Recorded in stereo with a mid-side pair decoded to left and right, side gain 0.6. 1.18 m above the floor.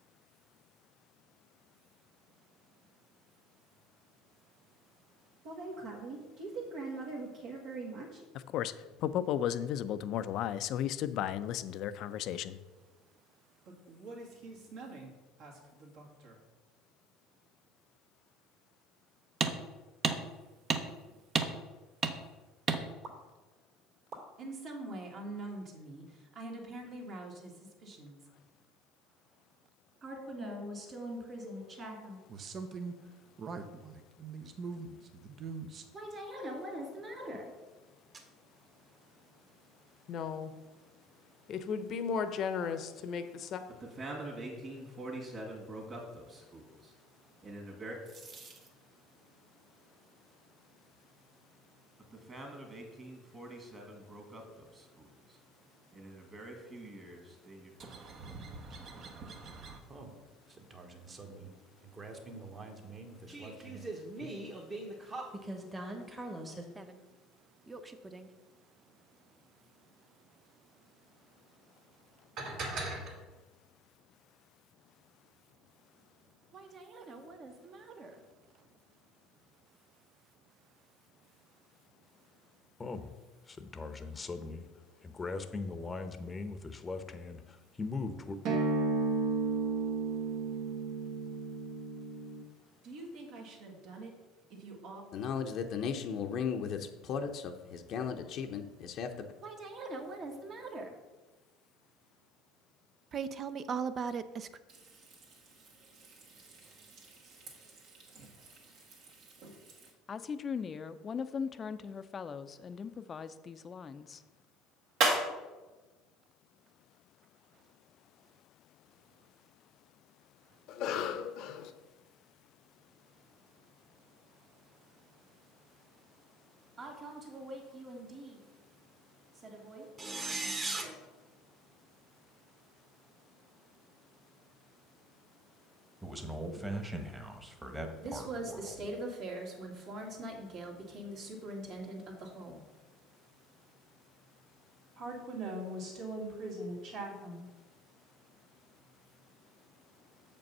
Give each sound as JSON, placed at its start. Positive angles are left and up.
{"t": 5.5, "sound": "a woman speaking", "azimuth_deg": -70, "distance_m": 1.3}
{"t": 8.3, "sound": "a man speaking", "azimuth_deg": 60, "distance_m": 0.5}
{"t": 13.7, "sound": "a man speaking", "azimuth_deg": -70, "distance_m": 2.0}
{"t": 19.4, "sound": "hammering", "azimuth_deg": -45, "distance_m": 0.8}
{"t": 23.0, "sound": "a pop", "azimuth_deg": -55, "distance_m": 2.5}
{"t": 24.4, "sound": "a woman speaking", "azimuth_deg": -55, "distance_m": 1.8}
{"t": 30.0, "sound": "a woman speaking", "azimuth_deg": -40, "distance_m": 2.5}
{"t": 32.3, "sound": "a man speaking", "azimuth_deg": -45, "distance_m": 0.6}
{"t": 35.9, "sound": "a woman speaking", "azimuth_deg": -40, "distance_m": 2.5}
{"t": 38.1, "sound": "a camera shutter", "azimuth_deg": -45, "distance_m": 1.6}
{"t": 40.1, "sound": "a woman speaking", "azimuth_deg": 50, "distance_m": 0.8}
{"t": 43.7, "sound": "a man speaking", "azimuth_deg": -35, "distance_m": 2.0}
{"t": 48.0, "sound": "a dropped coin", "azimuth_deg": -50, "distance_m": 1.3}
{"t": 52.0, "sound": "a man speaking", "azimuth_deg": -35, "distance_m": 2.0}
{"t": 57.8, "sound": "a bird", "azimuth_deg": -50, "distance_m": 1.0}
{"t": 59.9, "sound": "a man speaking", "azimuth_deg": -35, "distance_m": 1.3}
{"t": 63.3, "sound": "a man speaking", "azimuth_deg": -35, "distance_m": 1.2}
{"t": 65.3, "sound": "a woman speaking", "azimuth_deg": -25, "distance_m": 1.2}
{"t": 66.8, "sound": "a woman speaking", "azimuth_deg": -20, "distance_m": 0.8}
{"t": 72.4, "sound": "dishes clattering", "azimuth_deg": -65, "distance_m": 2.5}
{"t": 76.5, "sound": "a woman speaking", "azimuth_deg": -50, "distance_m": 1.2}
{"t": 82.8, "sound": "a man speaking", "azimuth_deg": 15, "distance_m": 0.8}
{"t": 88.5, "sound": "a guitar", "azimuth_deg": -65, "distance_m": 1.2}
{"t": 92.8, "sound": "a woman speaking", "azimuth_deg": -70, "distance_m": 1.7}
{"t": 95.1, "sound": "a man speaking", "azimuth_deg": 50, "distance_m": 0.7}
{"t": 99.4, "sound": "a woman speaking", "azimuth_deg": -50, "distance_m": 1.3}
{"t": 103.1, "sound": "a woman speaking", "azimuth_deg": -45, "distance_m": 0.5}
{"t": 104.7, "sound": "frying", "azimuth_deg": -70, "distance_m": 1.8}
{"t": 110.1, "sound": "a woman speaking", "azimuth_deg": 25, "distance_m": 0.6}
{"t": 115.0, "sound": "breaking glass", "azimuth_deg": -70, "distance_m": 2.0}
{"t": 120.7, "sound": "a cough", "azimuth_deg": 60, "distance_m": 0.8}
{"t": 126.8, "sound": "a woman speaking", "azimuth_deg": -40, "distance_m": 2.0}
{"t": 130.0, "sound": "a zipper", "azimuth_deg": -30, "distance_m": 1.2}
{"t": 136.0, "sound": "a man speaking", "azimuth_deg": -15, "distance_m": 1.2}
{"t": 138.0, "sound": "a woman speaking", "azimuth_deg": -60, "distance_m": 2.0}
{"t": 145.0, "sound": "a woman speaking", "azimuth_deg": -65, "distance_m": 2.5}